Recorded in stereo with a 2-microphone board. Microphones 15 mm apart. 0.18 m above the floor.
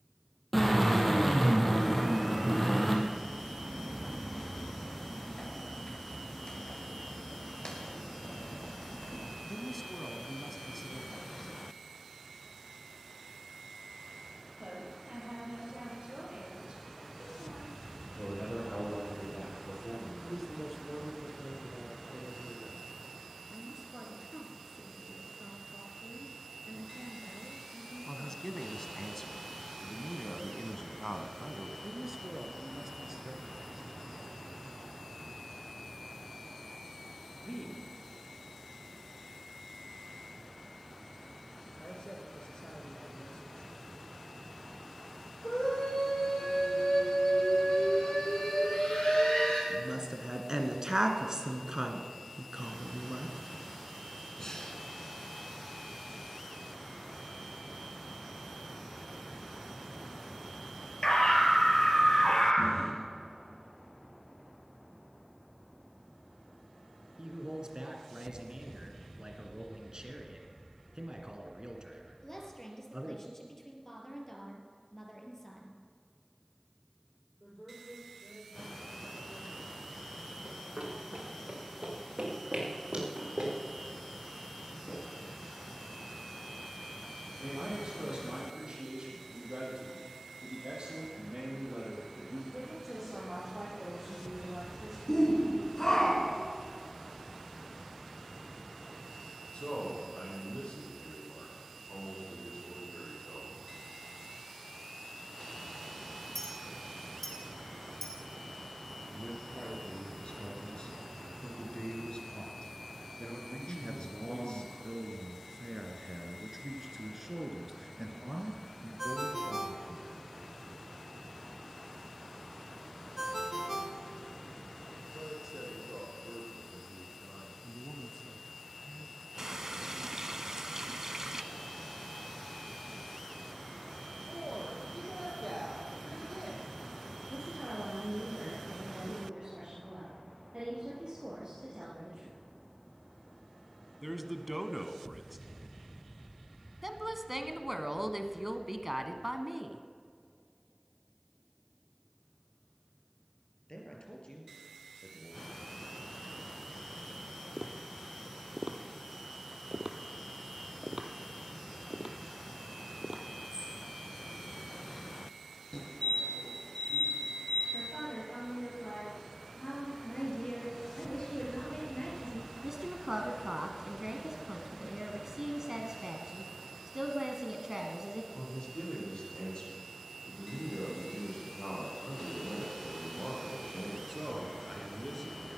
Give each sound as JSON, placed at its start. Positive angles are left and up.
{"t": 0.5, "sound": "a drill", "side_deg": -5, "distance_m": 3.0}
{"t": 3.1, "sound": "footsteps", "side_deg": -75, "distance_m": 1.3}
{"t": 9.4, "sound": "a man speaking", "side_deg": 5, "distance_m": 1.2}
{"t": 14.6, "sound": "a woman speaking", "side_deg": -65, "distance_m": 4.5}
{"t": 18.0, "sound": "a man speaking", "side_deg": 30, "distance_m": 6.0}
{"t": 20.2, "sound": "a man speaking", "side_deg": 15, "distance_m": 1.9}
{"t": 23.5, "sound": "a woman speaking", "side_deg": -15, "distance_m": 2.5}
{"t": 28.1, "sound": "a man speaking", "side_deg": 20, "distance_m": 1.0}
{"t": 31.8, "sound": "a man speaking", "side_deg": -15, "distance_m": 2.0}
{"t": 37.3, "sound": "a man speaking", "side_deg": 20, "distance_m": 2.5}
{"t": 41.8, "sound": "a man speaking", "side_deg": 60, "distance_m": 2.5}
{"t": 45.4, "sound": "a scream", "side_deg": 70, "distance_m": 5.5}
{"t": 49.7, "sound": "a woman speaking", "side_deg": -35, "distance_m": 1.8}
{"t": 54.4, "sound": "breathing", "side_deg": 40, "distance_m": 1.4}
{"t": 61.0, "sound": "a scream", "side_deg": 65, "distance_m": 4.5}
{"t": 67.2, "sound": "a man speaking", "side_deg": -50, "distance_m": 1.9}
{"t": 72.2, "sound": "a woman speaking", "side_deg": 20, "distance_m": 3.5}
{"t": 77.4, "sound": "a woman speaking", "side_deg": 45, "distance_m": 5.5}
{"t": 80.5, "sound": "running footsteps", "side_deg": -80, "distance_m": 3.5}
{"t": 87.4, "sound": "a man speaking", "side_deg": -50, "distance_m": 6.0}
{"t": 92.5, "sound": "a woman speaking", "side_deg": -20, "distance_m": 4.5}
{"t": 95.1, "sound": "a shout", "side_deg": 35, "distance_m": 1.9}
{"t": 99.5, "sound": "a man speaking", "side_deg": 70, "distance_m": 6.0}
{"t": 106.3, "sound": "a clink", "side_deg": 15, "distance_m": 5.5}
{"t": 109.1, "sound": "a man speaking", "side_deg": 60, "distance_m": 3.0}
{"t": 113.7, "sound": "a man speaking", "side_deg": -20, "distance_m": 2.0}
{"t": 119.0, "sound": "a ringtone", "side_deg": -15, "distance_m": 1.3}
{"t": 125.1, "sound": "a man speaking", "side_deg": -30, "distance_m": 2.5}
{"t": 127.6, "sound": "a man speaking", "side_deg": 20, "distance_m": 1.0}
{"t": 129.4, "sound": "a running tap", "side_deg": -35, "distance_m": 0.8}
{"t": 134.2, "sound": "a woman speaking", "side_deg": 20, "distance_m": 5.0}
{"t": 137.3, "sound": "a woman speaking", "side_deg": -50, "distance_m": 4.0}
{"t": 144.0, "sound": "a man speaking", "side_deg": -5, "distance_m": 1.2}
{"t": 146.8, "sound": "a woman speaking", "side_deg": -20, "distance_m": 1.1}
{"t": 153.7, "sound": "a man speaking", "side_deg": 65, "distance_m": 3.5}
{"t": 157.6, "sound": "tapping", "side_deg": -40, "distance_m": 1.2}
{"t": 163.5, "sound": "a bird", "side_deg": 45, "distance_m": 4.5}
{"t": 165.7, "sound": "a fire alarm", "side_deg": 50, "distance_m": 5.0}
{"t": 167.7, "sound": "a woman speaking", "side_deg": 65, "distance_m": 4.0}
{"t": 172.6, "sound": "a woman speaking", "side_deg": -30, "distance_m": 1.2}
{"t": 178.3, "sound": "a man speaking", "side_deg": 60, "distance_m": 6.0}
{"t": 184.1, "sound": "a man speaking", "side_deg": 15, "distance_m": 3.0}